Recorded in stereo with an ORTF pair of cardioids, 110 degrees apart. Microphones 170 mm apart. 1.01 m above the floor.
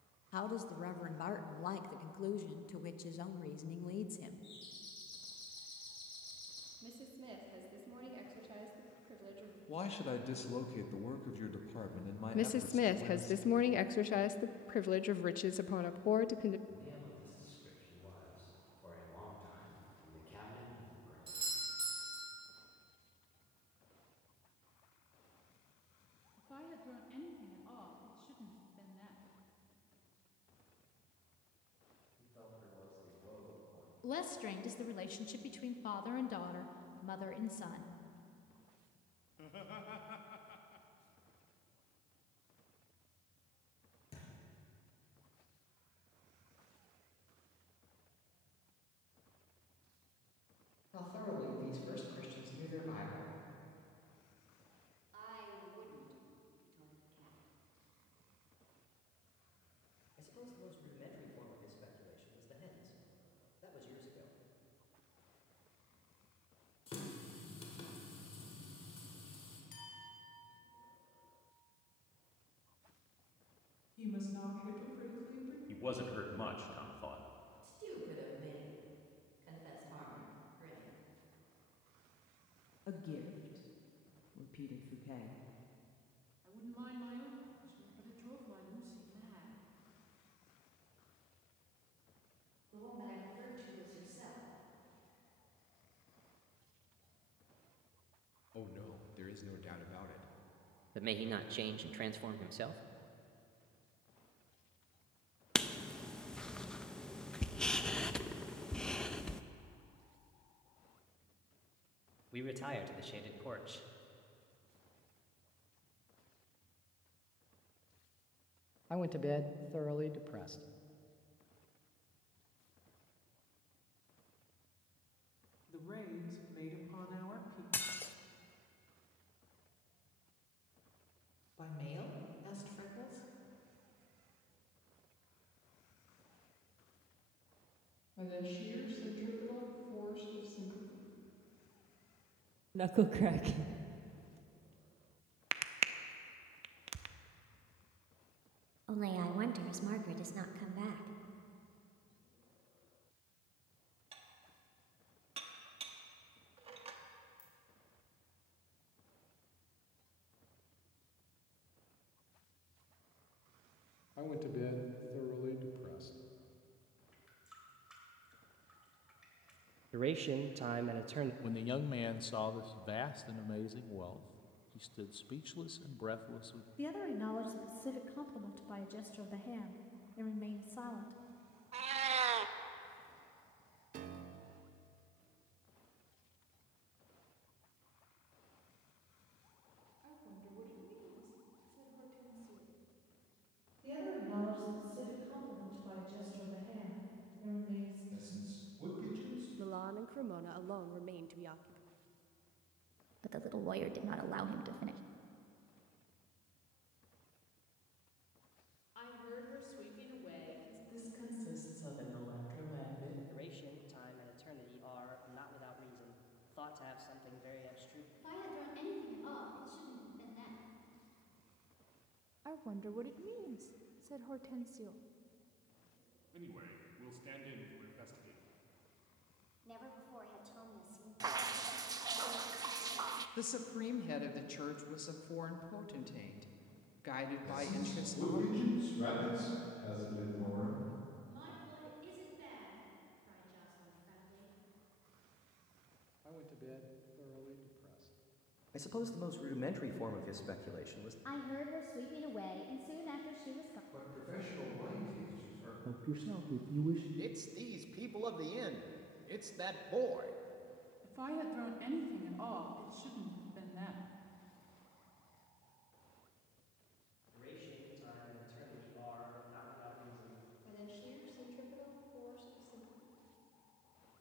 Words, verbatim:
How does the Reverend Barton like the conclusion to which his own reasoning leads him? Missus Smith has this morning exercised the privilege of... Why should I dislocate the work of your department in my... Missus Smith has this morning exercised the privilege of riches upon a poor dependent... The name of this description was, for a long time, in the cabinet of the President. If I had thrown anything at all, it shouldn't have been that. Less strained is the relationship between father and daughter, mother and son. How thoroughly these first Christians knew their Bible. I wouldn't, retorted the cat. I suppose the most rudimentary form of this speculation was the hens. That was years ago. He must not hypocritically. He wasn't hurt much, Tom thought. Stupid of me, confessed Harmon, grinning. A gift, repeated Fouquet. I wouldn't mind my own punishment, but it drove my Lucy mad. The woman I referred to was herself. Oh no, there is no doubt about it. But may he not change and transform himself? We retire to the shaded porch. I went to bed thoroughly depressed. The raids made upon our people. By mail? Asked Freckles. By the sheer centrifugal force of sympathy. Knuckle cracking. Only I wonder as Margaret has not come back. I went to bed thoroughly depressed. Duration, time, and eternity. When the young man saw this vast and amazing wealth, he stood speechless and breathless. The other acknowledged the specific compliment by a gesture of the hand and remained silent. I wonder what it means, said Hortensia. The other acknowledged the specific compliment by a gesture of the hand and remained silent. What pictures? Milan and Cremona alone remained to be occupied. But the little lawyer did not allow him to finish. I heard her sweeping away. This consists of an electromagnet. Duration, time, and eternity are, not without reason, thought to have something very abstruse. If I had thrown anything at all, it shouldn't have been that. I wonder what it means, said Hortensio. Anyway, we'll stand in to investigate. Never before had Tomia seen... The supreme head of the church was a foreign potentate, guided by interest... Allegiance, rabbits, as it did more. My blood isn't bad, cried Jocelyn proudly. I went to bed thoroughly depressed. I suppose the most rudimentary form of his speculation was... I heard her sweeping away, and soon after she was gone... What professional wine tasters are... Help yourself if you wish. It's these people of the inn. It's that boy. If I had thrown anything at all, it shouldn't have been that. Duration, time, and eternity are not without reason. By the sheer centrifugal force of sympathy.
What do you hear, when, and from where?
0.3 s a woman speaking: 60° left, 0.9 m
4.4 s a doorbell: 35° left, 4 m
6.8 s a woman speaking: 30° right, 2 m
9.7 s a man speaking: 40° left, 1.3 m
12.3 s a woman speaking: 55° left, 0.6 m
16.7 s a man speaking: 10° left, 3.5 m
21.3 s a doorbell: 35° right, 3.5 m
26.4 s a woman speaking: 5° left, 1.7 m
32.2 s a man speaking: 15° left, 5.5 m
34.0 s a woman speaking: 55° left, 1.1 m
39.3 s laughter: 65° left, 1.5 m
44.1 s a thud: 35° left, 5 m
50.9 s a man speaking: 60° left, 5 m
55.1 s a woman speaking: 60° right, 3 m
60.2 s a man speaking: 45° left, 3.5 m
66.9 s a running tap: 35° left, 2.5 m
69.7 s a clink: 55° left, 3.5 m
74.0 s a woman speaking: 70° left, 5 m
75.7 s a man speaking: 15° left, 1.9 m
77.6 s a woman speaking: 70° right, 3.5 m
82.9 s a woman speaking: 55° left, 1.0 m
86.4 s a woman speaking: 15° right, 2.5 m
92.7 s a woman speaking: 60° right, 4 m
98.5 s a man speaking: 55° left, 1.3 m
101.0 s a man speaking: 65° right, 0.8 m
105.5 s writing: 5° left, 0.5 m
112.3 s a man speaking: straight ahead, 1.5 m
118.9 s a man speaking: 5° left, 0.7 m
125.7 s a woman speaking: 25° left, 2 m
127.7 s dishes clattering: 10° left, 0.5 m
131.6 s a woman speaking: 40° left, 3 m
138.2 s a woman speaking: 35° left, 5.5 m
142.8 s a crack: 40° right, 0.6 m
148.9 s a woman speaking: 65° right, 1.2 m
154.1 s dishes clattering: 35° right, 1.3 m
157.4 s a ringtone: 45° left, 5.5 m
164.2 s a man speaking: 60° left, 1.7 m
167.1 s a running tap: 5° right, 3.5 m
169.9 s a man speaking: 40° right, 0.5 m
171.4 s a man speaking: 30° left, 0.6 m
176.8 s a woman speaking: 15° left, 1.4 m
181.7 s a cat meowing: 40° right, 0.6 m
183.9 s a piano: 55° right, 0.9 m
190.0 s a woman speaking: 60° right, 2.5 m
193.8 s a woman speaking: 30° right, 4.5 m
198.1 s a man speaking: 55° right, 5 m
199.6 s a woman speaking: 60° right, 0.6 m
203.2 s a woman speaking: 70° right, 0.8 m
208.9 s a woman speaking: 50° left, 2.5 m
210.9 s a woman speaking: 20° left, 5 m
213.3 s a man speaking: 30° left, 1.4 m
218.1 s a woman speaking: 45° left, 3.5 m
222.4 s a woman speaking: 20° right, 0.7 m
226.3 s a man speaking: 35° right, 2.0 m
229.6 s a woman speaking: 5° right, 3 m
231.2 s dripping: 20° right, 0.5 m
233.4 s a woman speaking: 55° left, 1.3 m
237.4 s a man speaking: 60° left, 5.5 m
241.3 s a woman speaking: 65° right, 3 m
246.2 s a man speaking: 5° right, 1.6 m
248.7 s a man speaking: 20° left, 1.3 m
251.2 s a woman speaking: 15° left, 1.0 m
253.9 s a man speaking: straight ahead, 5 m
255.8 s a man speaking: 30° right, 0.8 m
257.2 s a man speaking: 25° right, 1.2 m
261.0 s a woman speaking: 15° right, 2.0 m
267.3 s a man speaking: 65° left, 5.5 m
270.6 s a woman speaking: 50° left, 4.5 m